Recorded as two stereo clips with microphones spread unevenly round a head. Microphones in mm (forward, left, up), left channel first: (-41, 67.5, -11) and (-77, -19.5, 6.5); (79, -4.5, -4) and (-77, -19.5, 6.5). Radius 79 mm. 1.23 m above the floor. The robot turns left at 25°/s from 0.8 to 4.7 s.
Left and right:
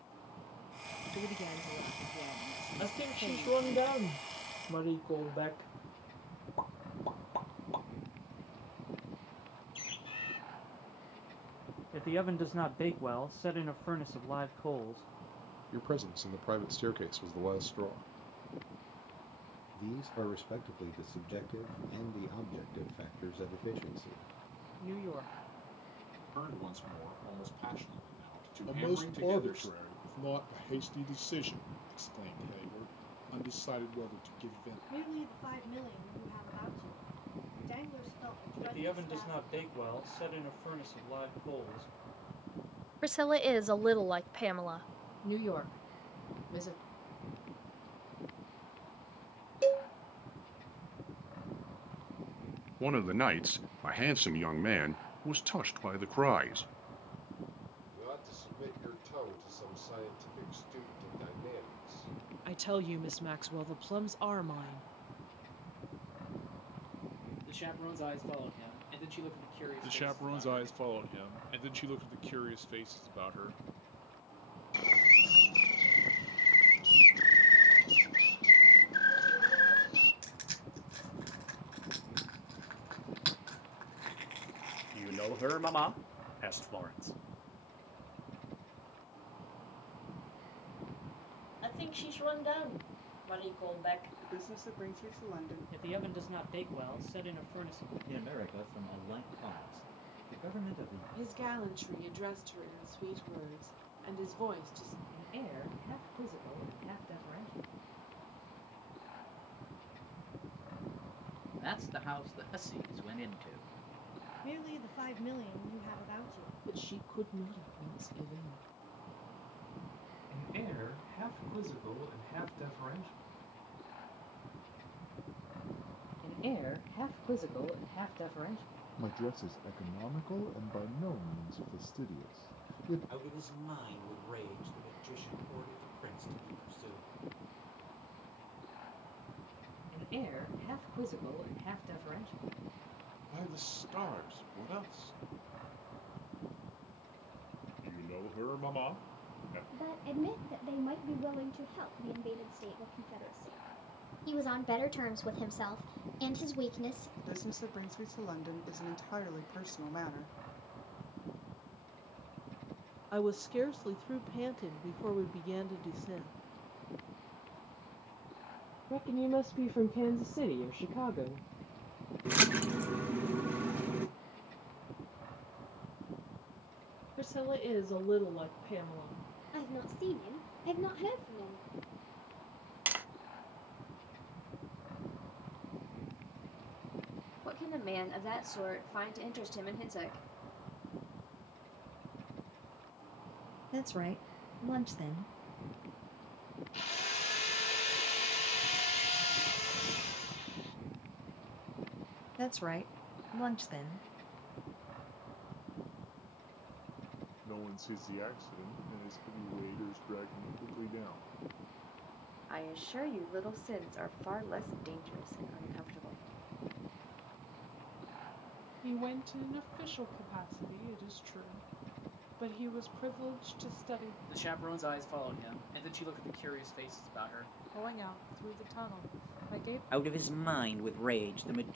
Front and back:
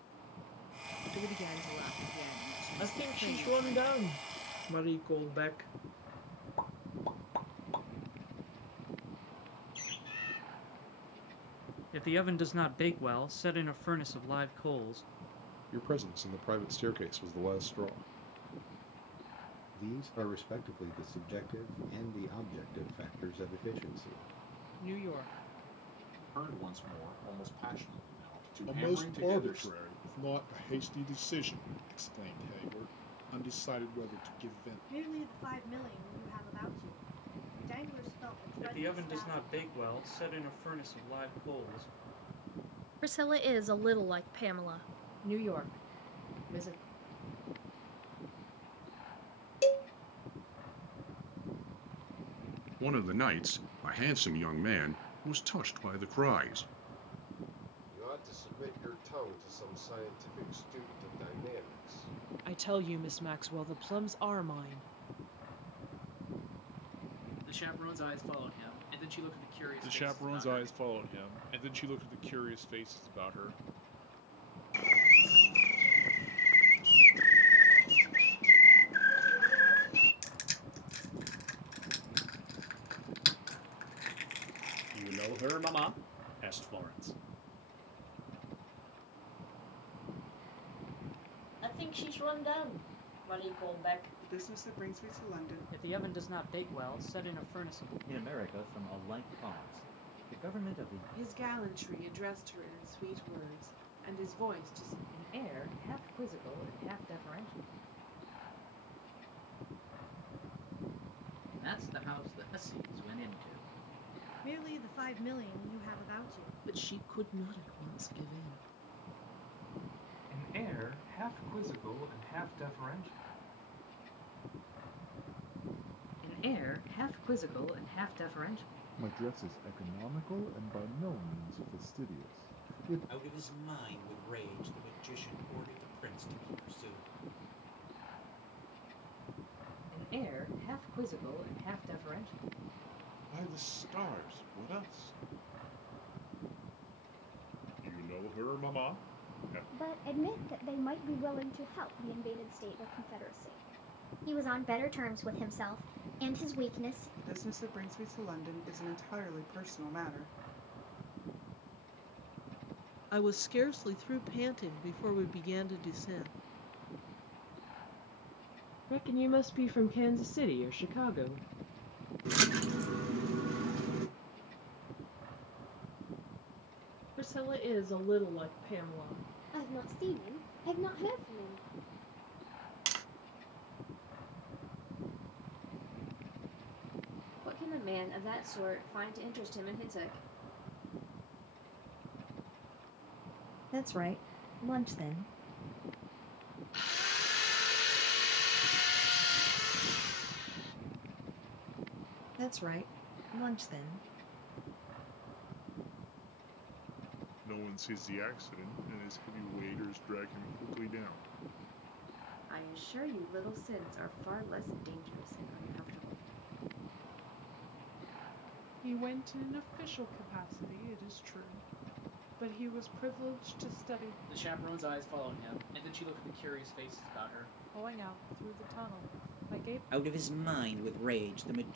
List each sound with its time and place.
1.1 s a woman speaking: 55° left, 0.8 m; by 3.8 s 10° right, 0.8 m
2.8 s a woman speaking: 65° left, 1.3 m; by 5.7 s 15° left, 1.3 m
6.6 s a pop: 55° left, 1.7 m
9.8 s a bird: 65° left, 0.8 m
11.9 s a man speaking: 10° right, 0.7 m
15.7 s a man speaking: 135° right, 0.8 m
19.8 s a man speaking: 65° left, 1.1 m
24.8 s a woman speaking: 30° right, 0.8 m
26.4 s a man speaking: 110° right, 3 m
28.7 s a man speaking: 55° left, 1.0 m
34.9 s a woman speaking: 95° left, 2.5 m
38.6 s a man speaking: 40° left, 2 m
43.0 s a woman speaking: 165° left, 0.6 m
45.2 s a woman speaking: 110° left, 1.3 m
49.6 s a cowbell: 25° right, 0.7 m
52.8 s a man speaking: 170° left, 0.9 m
57.9 s a man speaking: 110° right, 3.5 m
62.5 s a woman speaking: 120° right, 0.6 m
67.5 s a man speaking: 15° left, 1.7 m
69.8 s a man speaking: 125° right, 0.6 m
74.7 s a bird: 70° left, 0.6 m
80.2 s crushing: 40° right, 3 m
84.9 s a man speaking: 135° left, 1.6 m
91.6 s a woman speaking: 65° left, 3 m
94.2 s a woman speaking: 30° right, 2 m
95.7 s a man speaking: 60° right, 1.3 m
98.1 s a man speaking: 95° right, 1.2 m
101.2 s a woman speaking: 140° right, 2 m
105.1 s a man speaking: 95° right, 1.5 m
111.6 s a man speaking: 160° left, 1.6 m
114.4 s a woman speaking: 40° left, 0.8 m
116.7 s a woman speaking: 10° left, 1.4 m
120.3 s a man speaking: 95° right, 3.5 m
126.2 s a man speaking: straight ahead, 1.5 m
129.0 s a man speaking: 110° left, 0.6 m
133.1 s a man speaking: 50° right, 3.5 m
139.9 s a man speaking: 110° right, 2.5 m
143.3 s a man speaking: 130° right, 1.3 m
147.8 s a man speaking: 55° left, 1.5 m
149.7 s a woman speaking: 70° right, 0.9 m
154.3 s a woman speaking: 105° left, 2.0 m
157.2 s a woman speaking: 110° left, 1.6 m
163.1 s a woman speaking: 20° right, 0.5 m
168.9 s a woman speaking: 10° right, 0.6 m
172.2 s a splash: 175° left, 1.6 m
177.2 s a woman speaking: 60° left, 1.3 m
179.5 s a woman speaking: 70° left, 2.5 m
182.9 s tapping: 175° left, 0.5 m
187.4 s a woman speaking: 120° left, 2.5 m
193.7 s a woman speaking: 95° right, 0.8 m
196.7 s a drill: 35° left, 1.9 m
202.4 s a woman speaking: 140° left, 1.4 m
207.4 s a man speaking: 10° left, 0.7 m
212.5 s a woman speaking: 170° left, 2 m
218.8 s a woman speaking: 135° right, 1.5 m
224.3 s a man speaking: 120° left, 2.5 m
227.7 s a woman speaking: 110° left, 0.8 m
229.9 s a man speaking: 140° left, 1.0 m